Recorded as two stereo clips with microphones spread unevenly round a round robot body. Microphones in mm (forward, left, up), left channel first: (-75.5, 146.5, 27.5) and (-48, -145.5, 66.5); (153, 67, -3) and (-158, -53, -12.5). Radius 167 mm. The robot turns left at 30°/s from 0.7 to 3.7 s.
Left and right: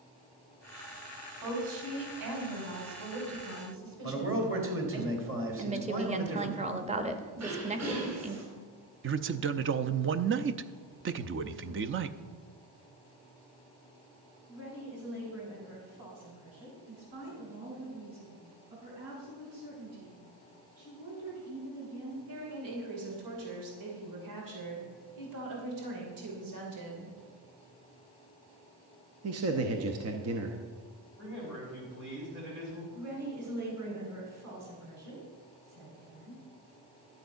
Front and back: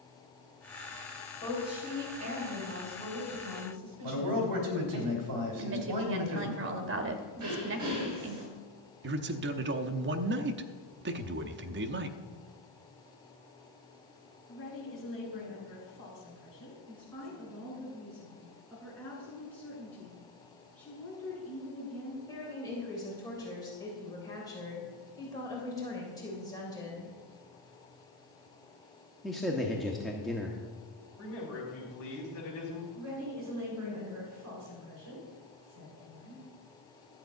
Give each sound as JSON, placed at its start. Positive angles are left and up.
{"t": 1.4, "sound": "a woman speaking", "azimuth_deg": -65, "distance_m": 3.0}
{"t": 4.0, "sound": "a man speaking", "azimuth_deg": -130, "distance_m": 3.0}
{"t": 5.6, "sound": "a woman speaking", "azimuth_deg": -150, "distance_m": 1.2}
{"t": 7.4, "sound": "throat clearing", "azimuth_deg": -120, "distance_m": 4.0}
{"t": 9.0, "sound": "a man speaking", "azimuth_deg": -125, "distance_m": 0.7}
{"t": 14.5, "sound": "a woman speaking", "azimuth_deg": -35, "distance_m": 4.5}
{"t": 16.9, "sound": "a woman speaking", "azimuth_deg": -65, "distance_m": 6.0}
{"t": 22.3, "sound": "a woman speaking", "azimuth_deg": -60, "distance_m": 2.5}
{"t": 29.2, "sound": "a man speaking", "azimuth_deg": -70, "distance_m": 0.9}
{"t": 31.2, "sound": "a man speaking", "azimuth_deg": -30, "distance_m": 5.0}
{"t": 32.9, "sound": "a woman speaking", "azimuth_deg": -115, "distance_m": 6.0}